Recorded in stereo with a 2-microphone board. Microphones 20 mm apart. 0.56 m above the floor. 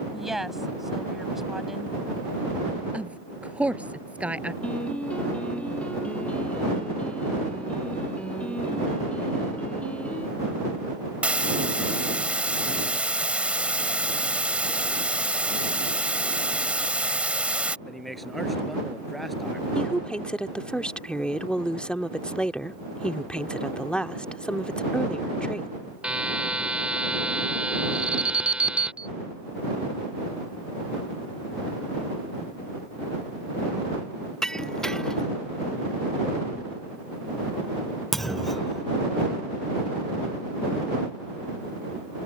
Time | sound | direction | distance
0.1 | a woman speaking | 10° right (ahead or behind) | ?
2.9 | a woman speaking | 85° right | ?
4.6 | a piano | 75° left (ahead or behind) | ?
11.2 | a hiss | 75° right (ahead or behind) | ?
17.9 | a man speaking | 10° left (ahead or behind) | ?
19.8 | a woman speaking | 50° left (ahead or behind) | ?
26.0 | a buzzer | 65° right (ahead or behind) | ?
27.9 | an alarm | 60° right (ahead or behind) | ?
34.4 | breaking glass | 25° left (ahead or behind) | ?
38.1 | a clunk | 10° left (ahead or behind) | ?